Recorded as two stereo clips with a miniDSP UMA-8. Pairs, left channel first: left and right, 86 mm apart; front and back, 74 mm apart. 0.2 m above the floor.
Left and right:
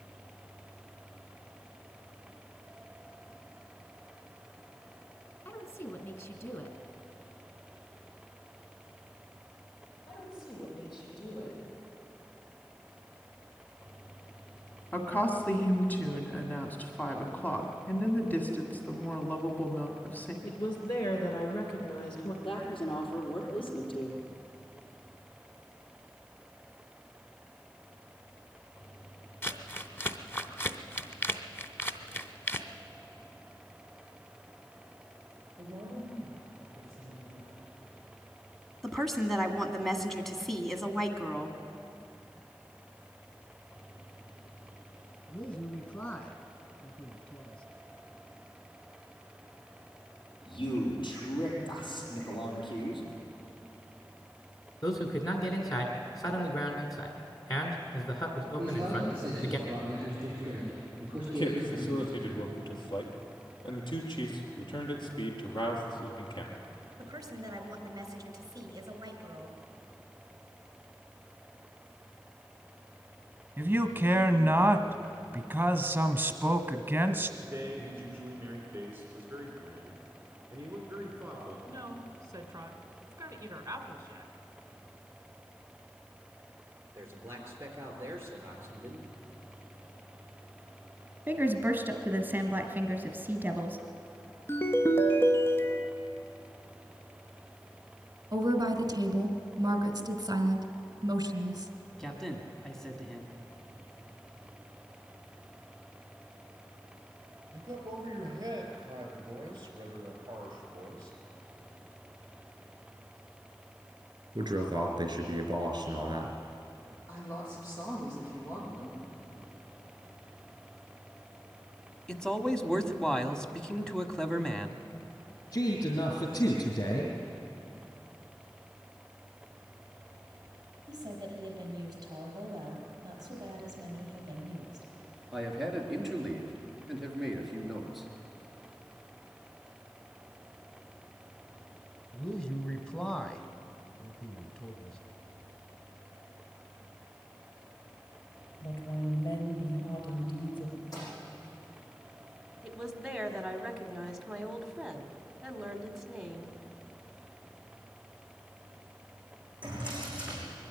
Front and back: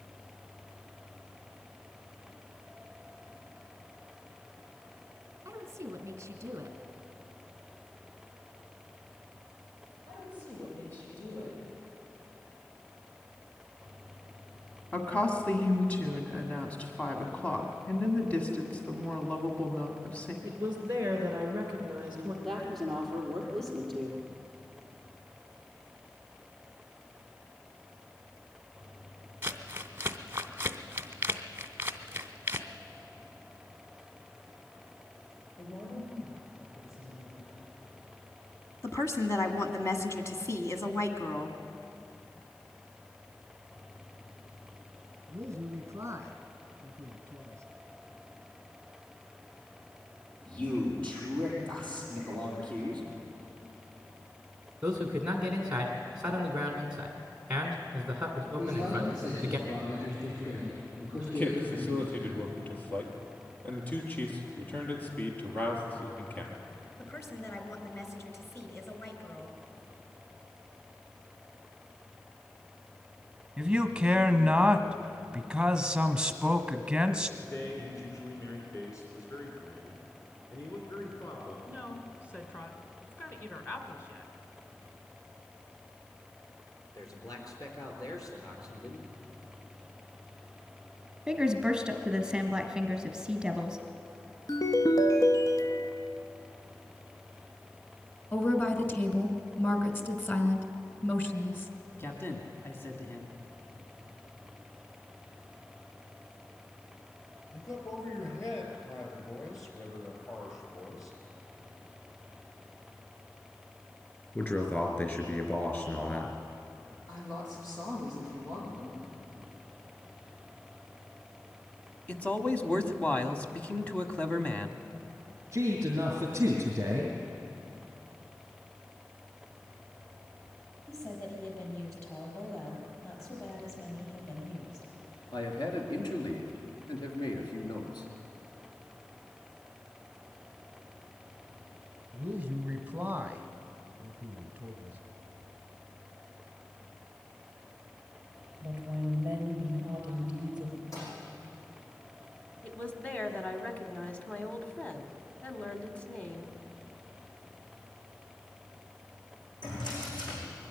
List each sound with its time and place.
5.5 s a woman speaking: 135° left, 2.5 m
10.1 s a woman speaking: 60° left, 9 m
14.9 s a woman speaking: 45° left, 1.7 m
20.4 s a woman speaking: 110° left, 3 m
22.4 s a woman speaking: 85° left, 5 m
29.4 s crumpling: 140° left, 0.9 m
35.6 s a woman speaking: 40° right, 3.5 m
38.8 s a woman speaking: 5° left, 1.7 m
45.3 s a man speaking: 145° left, 1.8 m
50.4 s a man speaking: 70° left, 6.5 m
54.8 s a man speaking: 110° left, 2.0 m
58.6 s a man speaking: 20° right, 6 m
61.3 s a man speaking: 70° left, 3.5 m
67.0 s a woman speaking: 50° right, 2.5 m
73.6 s a man speaking: 115° right, 1.1 m
77.4 s a man speaking: 30° right, 3 m
81.7 s a woman speaking: 45° right, 1.7 m
87.0 s a man speaking: 30° right, 3.5 m
91.3 s a woman speaking: 115° right, 1.5 m
94.5 s a ringtone: 30° left, 1.0 m
98.3 s a woman speaking: 60° right, 1.8 m
102.0 s a man speaking: 10° left, 1.7 m
107.5 s a man speaking: 45° right, 4 m
114.3 s a man speaking: 60° right, 3.5 m
117.1 s a woman speaking: 45° left, 8.5 m
122.1 s a man speaking: 25° left, 1.1 m
125.5 s a man speaking: 125° left, 3 m
130.9 s a woman speaking: 45° right, 5 m
135.3 s a man speaking: 5° right, 3 m
142.1 s a man speaking: 160° left, 1.0 m
148.6 s a woman speaking: 110° left, 4.5 m
150.9 s a microwave: 45° left, 10 m
152.6 s a woman speaking: 20° right, 1.4 m
159.6 s a drawer: 15° right, 6 m